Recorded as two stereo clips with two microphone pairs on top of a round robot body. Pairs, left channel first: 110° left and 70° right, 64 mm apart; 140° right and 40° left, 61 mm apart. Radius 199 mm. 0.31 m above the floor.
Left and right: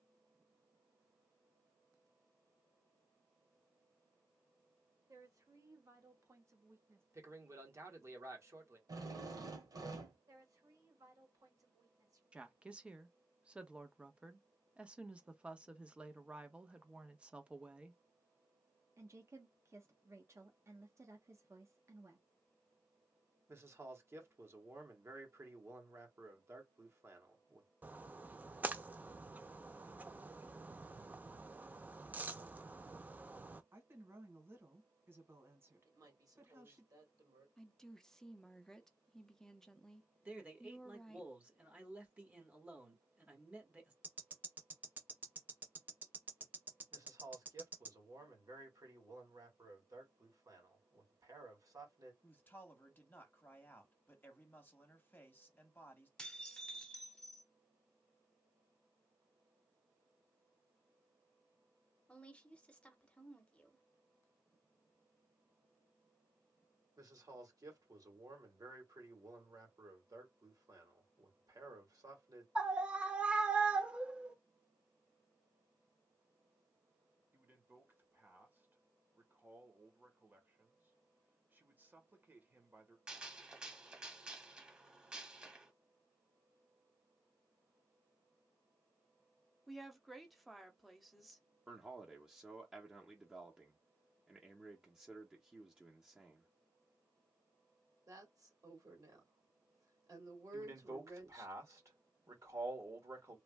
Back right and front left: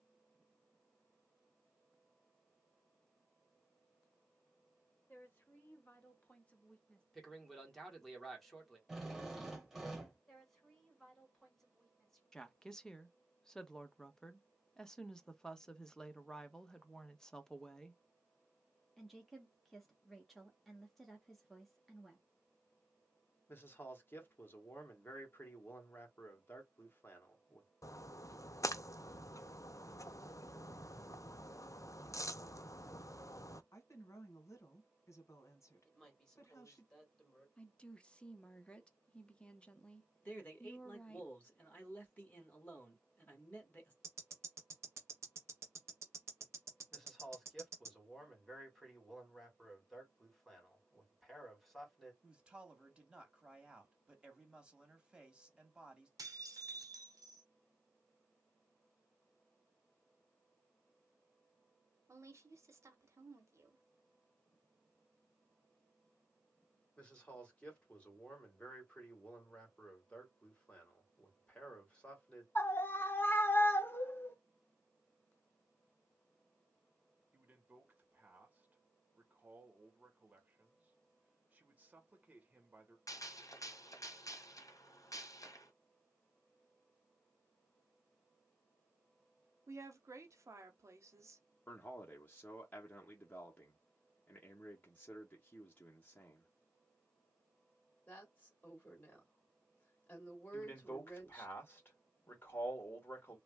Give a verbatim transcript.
There are three vital points of weakness. Pickering would undoubtedly arrive shortly. There are three vital points of weakness. Jack is here, said Lord Rufford, as soon as the fuss of his late arrival had worn itself away. And Jacob kissed Rachel and lifted up his voice and wept. Missus Hall's gift was a warm and very pretty woolen wrapper of dark blue flannel. I've been rowing a little, Isabel answered. It might be supposed she... that the bird... I do see, Margaret, he began gently. There they you ate like right. wolves, and I left the inn alone, and I met the... Missus Hall's gift was a warm and very pretty woolen wrapper of dark blue flannel, with a pair of soft knit... Ruth Tolliver did not cry out, but every muscle in her face and body... Only she used to stop at home with you. Missus Hall's gift was a warm and very pretty woolen wrapper of dark blue flannel, with a pair of soft knit... He would invoke the past, recall old recollections. She would supplicate him by their... We have great fireplaces. Fern Holiday was so evidently developing, and Amory had considered that he was doing the same. That's over now. And the words were wrenched... Invoke the past, recall old recollections.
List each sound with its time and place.
5.1 s a woman speaking: 90° right, 1.8 m
7.1 s a man speaking: 65° right, 1.6 m
8.9 s a drill: 45° right, 1.3 m
10.3 s a woman speaking: 60° right, 2.5 m
12.3 s a woman speaking: 115° right, 1.0 m
19.0 s a woman speaking: 65° right, 1.1 m
23.5 s a man speaking: 105° right, 1.3 m
27.8 s a splash: 130° right, 0.6 m
33.7 s a woman speaking: 115° right, 1.8 m
35.9 s a woman speaking: 65° right, 2 m
37.6 s a woman speaking: 175° right, 0.9 m
40.2 s a man speaking: 115° right, 1.7 m
44.0 s ticking: 5° right, 0.5 m
46.9 s a man speaking: 60° right, 2 m
52.2 s a man speaking: 120° left, 1.5 m
56.2 s dishes clattering: 35° left, 1.1 m
62.1 s a woman speaking: 50° left, 1.3 m
67.0 s a man speaking: 75° right, 2.0 m
72.5 s a scream: 135° right, 1.2 m
77.3 s a man speaking: 25° right, 1.3 m
83.1 s a gunshot: 145° right, 1.1 m
89.7 s a woman speaking: 25° left, 1.2 m
91.7 s a man speaking: 140° right, 1.1 m
98.1 s a woman speaking: 80° right, 2 m
100.5 s a man speaking: 95° right, 1.9 m